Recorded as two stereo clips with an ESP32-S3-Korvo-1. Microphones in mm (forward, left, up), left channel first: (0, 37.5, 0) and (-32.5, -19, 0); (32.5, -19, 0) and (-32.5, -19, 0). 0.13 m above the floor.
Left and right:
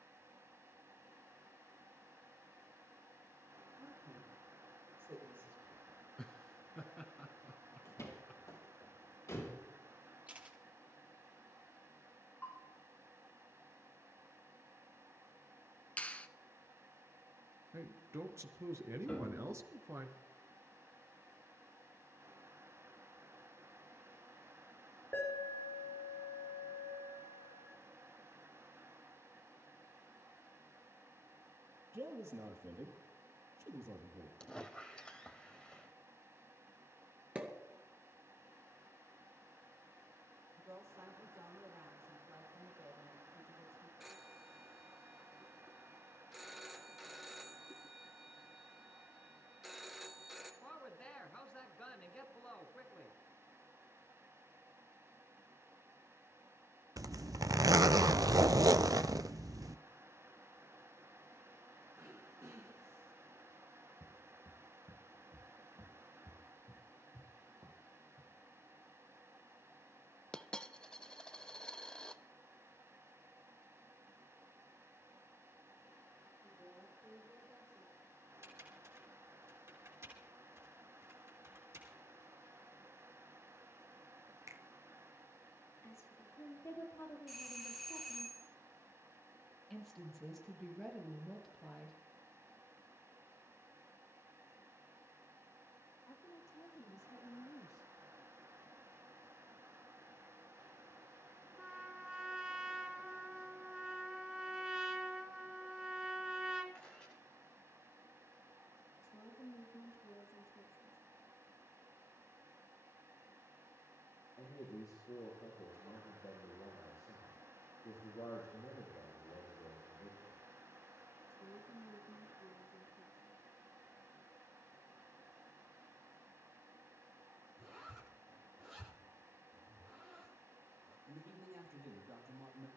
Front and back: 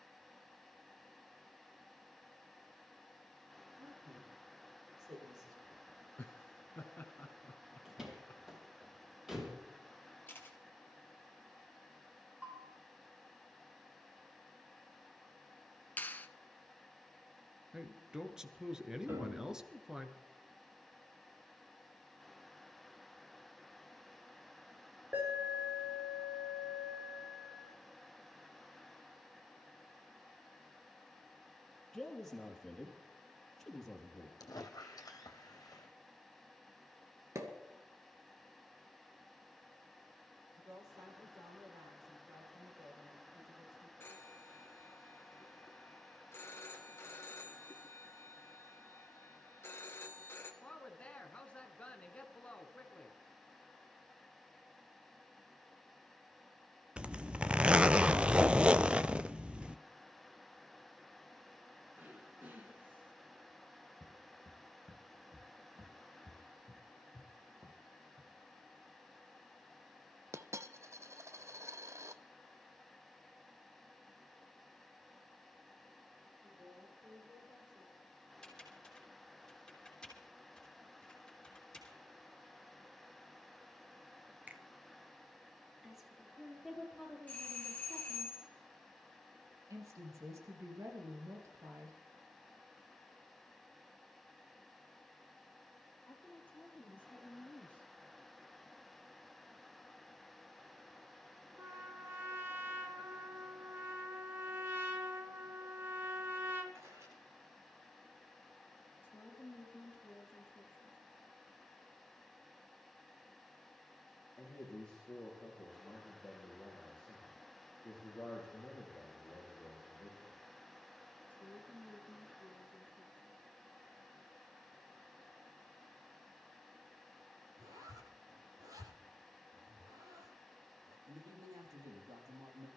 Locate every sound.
3.8 s a woman speaking: 175° right, 7 m
6.2 s laughter: 10° right, 1.4 m
7.8 s a door slam: 95° left, 3.5 m
10.3 s a camera shutter: 55° right, 2.5 m
12.4 s a bell: 115° left, 5 m
16.0 s a clap: 20° left, 0.9 m
17.7 s a man speaking: 105° right, 1.5 m
19.1 s a piano: 130° left, 4 m
25.1 s an alarm: 120° left, 6 m
31.9 s a man speaking: 85° right, 3.5 m
34.4 s a squeak: 15° right, 2 m
37.4 s a pop: 175° left, 2.5 m
40.6 s a woman speaking: 165° right, 7.5 m
44.0 s a phone ringing: 35° right, 1.7 m
50.6 s a woman speaking: 20° left, 1.4 m
57.0 s a zipper: 105° right, 0.5 m
62.0 s throat clearing: 130° right, 2.5 m
64.0 s footsteps: 130° right, 1.3 m; by 68.5 s 140° right, 4 m
70.3 s a dropped coin: 140° left, 0.7 m
76.4 s a woman speaking: 165° left, 5.5 m
78.4 s typing on a keyboard: 80° right, 4 m
84.5 s a finger snap: 120° right, 1.4 m
85.8 s a woman speaking: 95° left, 4 m
87.3 s a doorbell: 30° right, 1.6 m
89.7 s a woman speaking: 150° left, 3.5 m
96.1 s a woman speaking: 60° left, 2.5 m
101.6 s a trumpet: 170° left, 1.9 m
106.8 s a camera shutter: 140° left, 9 m
109.0 s a woman speaking: 50° left, 3 m
114.4 s a man speaking: 75° left, 5 m
121.3 s a woman speaking: 50° left, 2 m
127.6 s a zipper: 160° left, 10 m
131.1 s a man speaking: 165° right, 5.5 m